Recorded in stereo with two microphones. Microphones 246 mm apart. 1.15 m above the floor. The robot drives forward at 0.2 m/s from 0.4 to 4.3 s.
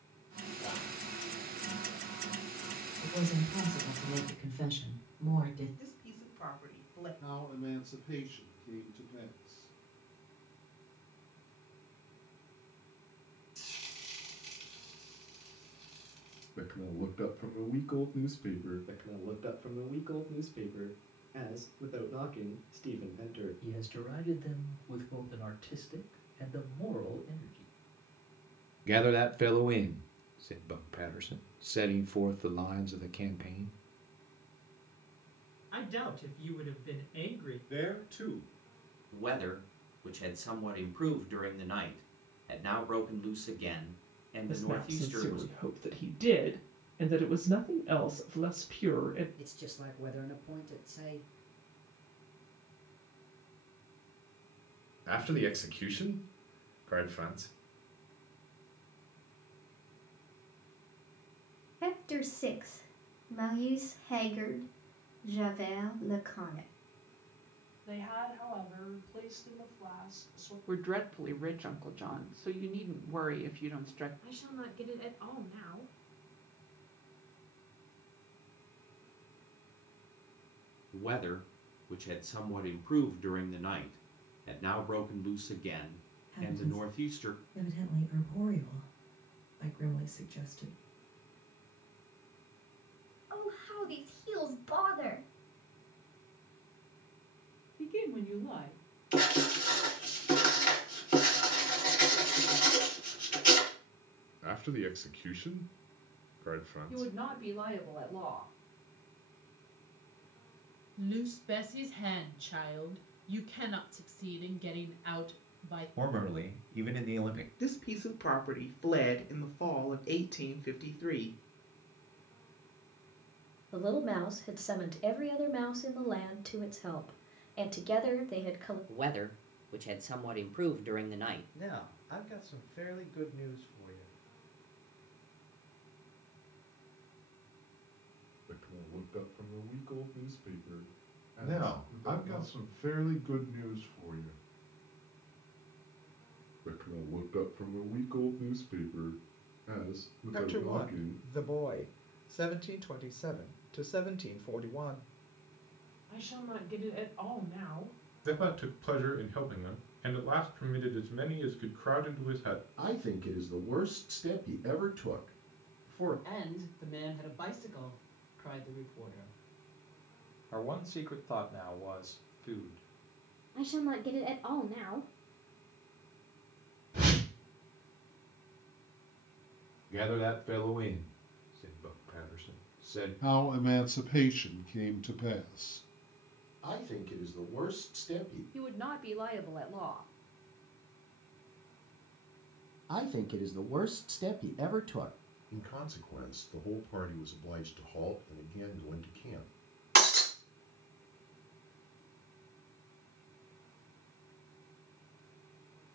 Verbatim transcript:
It was impossible to make a confession. More did. This piece of property fled. How emancipation came to pass. Vecna looked up from a week-old newspaper. Vecna looked up from a week-old newspaper as, without knocking, Stephen entered. He has derided them with both an artistic and a moral energy. Gather that fellow in, said Buck Patterson, setting forth the lines of the campaign. I doubt if you would have been angry. There, too. The weather, which had somewhat improved during the night, had now broken loose again, and the northeaster was... sincerely hoped that he did, and that it was nothing else of less pure and... It's just like weather in a point at, say... After the execution? cried Franz. Chapter six. Marius haggard, Javert laconic. They had, however, placed in the flask... We're dreadfully rich, Uncle John, so you needn't worry if you don't strike... I shall not get it at all now. The weather, which had somewhat improved during the night, had now broken loose again, and the northeaster... Evidently arboreal, I grimly suggested. Oh, how these heels bother! Begin when you like. After the execution? cried Franz. You would not be liable at law. Loose Bessie's hand, child. You cannot succeed in getting out by... Formerly, even in the Olympic... This piece of property fled in the fall of eighteen fifty-three. The little mouse had summoned every other mouse in the land to its help, and together they had collected... The weather, which had somewhat improved during the night. Now, I've got some fairly good news for you. Vecna looked up from a week-old newspaper. Now, I've got some fairly good news for you. Vecna looked up from a week-old newspaper as, without Chapter knocking... one. The Boy, seventeen twenty-seven to seventeen forty-one. I shall not get it at all now. Zeppa took pleasure in helping them, and at last permitted as many as could crowd into his hut. I think it is the worst step he ever took. For and the man had a bicycle, cried the reporter. Our one secret thought now was food. I shall not get it at all now. Gather that fellow in, said Buck Patterson. Said how emancipation came to pass. I think it is the worst step he... You would not be liable at law. I think it is the worst step he ever took. In consequence, the whole party was obliged to halt and again go into camp.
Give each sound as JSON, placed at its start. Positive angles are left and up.
{"t": 0.6, "sound": "whispering", "side_deg": 20, "distance_m": 0.6}
{"t": 3.0, "sound": "a woman speaking", "side_deg": -25, "distance_m": 1.6}
{"t": 5.8, "sound": "a woman speaking", "side_deg": 40, "distance_m": 1.4}
{"t": 7.2, "sound": "a man speaking", "side_deg": 30, "distance_m": 0.8}
{"t": 13.6, "sound": "frying", "side_deg": 0, "distance_m": 2.0}
{"t": 16.6, "sound": "a man speaking", "side_deg": 45, "distance_m": 1.5}
{"t": 18.9, "sound": "a man speaking", "side_deg": -25, "distance_m": 1.2}
{"t": 23.6, "sound": "a man speaking", "side_deg": 35, "distance_m": 1.7}
{"t": 28.9, "sound": "a man speaking", "side_deg": -40, "distance_m": 0.5}
{"t": 35.7, "sound": "a woman speaking", "side_deg": 60, "distance_m": 1.1}
{"t": 37.7, "sound": "a man speaking", "side_deg": 35, "distance_m": 1.6}
{"t": 39.1, "sound": "a man speaking", "side_deg": -85, "distance_m": 1.1}
{"t": 44.5, "sound": "a woman speaking", "side_deg": -30, "distance_m": 0.7}
{"t": 49.4, "sound": "a man speaking", "side_deg": -65, "distance_m": 1.3}
{"t": 55.1, "sound": "a man speaking", "side_deg": -65, "distance_m": 0.9}
{"t": 61.8, "sound": "a woman speaking", "side_deg": 10, "distance_m": 1.2}
{"t": 67.8, "sound": "a woman speaking", "side_deg": -15, "distance_m": 2.0}
{"t": 70.7, "sound": "a woman speaking", "side_deg": -5, "distance_m": 0.7}
{"t": 74.2, "sound": "a woman speaking", "side_deg": -80, "distance_m": 1.1}
{"t": 80.9, "sound": "a man speaking", "side_deg": 30, "distance_m": 0.8}
{"t": 86.3, "sound": "a woman speaking", "side_deg": 40, "distance_m": 1.9}
{"t": 93.3, "sound": "a woman speaking", "side_deg": 55, "distance_m": 0.9}
{"t": 97.8, "sound": "a woman speaking", "side_deg": 30, "distance_m": 1.2}
{"t": 99.1, "sound": "writing", "side_deg": 35, "distance_m": 1.9}
{"t": 104.4, "sound": "a man speaking", "side_deg": -55, "distance_m": 0.5}
{"t": 106.9, "sound": "a woman speaking", "side_deg": -10, "distance_m": 1.3}
{"t": 111.0, "sound": "a woman speaking", "side_deg": -55, "distance_m": 0.8}
{"t": 116.0, "sound": "a man speaking", "side_deg": -55, "distance_m": 0.7}
{"t": 117.6, "sound": "a woman speaking", "side_deg": 45, "distance_m": 0.7}
{"t": 123.7, "sound": "a woman speaking", "side_deg": 5, "distance_m": 1.0}
{"t": 128.9, "sound": "a man speaking", "side_deg": -35, "distance_m": 0.5}
{"t": 131.5, "sound": "a man speaking", "side_deg": 50, "distance_m": 0.8}
{"t": 138.5, "sound": "a man speaking", "side_deg": -25, "distance_m": 1.6}
{"t": 141.4, "sound": "a man speaking", "side_deg": -15, "distance_m": 1.4}
{"t": 146.7, "sound": "a man speaking", "side_deg": -45, "distance_m": 1.2}
{"t": 150.3, "sound": "a woman speaking", "side_deg": 20, "distance_m": 0.5}
{"t": 156.1, "sound": "a woman speaking", "side_deg": -25, "distance_m": 1.6}
{"t": 158.2, "sound": "a man speaking", "side_deg": -75, "distance_m": 1.2}
{"t": 162.8, "sound": "a man speaking", "side_deg": -70, "distance_m": 1.3}
{"t": 166.2, "sound": "a woman speaking", "side_deg": 15, "distance_m": 1.7}
{"t": 170.5, "sound": "a man speaking", "side_deg": 10, "distance_m": 0.9}
{"t": 173.6, "sound": "a woman speaking", "side_deg": -20, "distance_m": 0.5}
{"t": 176.9, "sound": "a whoosh", "side_deg": -30, "distance_m": 1.8}
{"t": 179.9, "sound": "a man speaking", "side_deg": 10, "distance_m": 0.9}
{"t": 183.2, "sound": "a man speaking", "side_deg": 35, "distance_m": 0.5}
{"t": 186.6, "sound": "a man speaking", "side_deg": 30, "distance_m": 1.9}
{"t": 188.5, "sound": "a woman speaking", "side_deg": -5, "distance_m": 0.5}
{"t": 192.9, "sound": "a man speaking", "side_deg": -20, "distance_m": 0.5}
{"t": 195.5, "sound": "a man speaking", "side_deg": 85, "distance_m": 0.7}
{"t": 199.9, "sound": "breaking glass", "side_deg": -40, "distance_m": 1.7}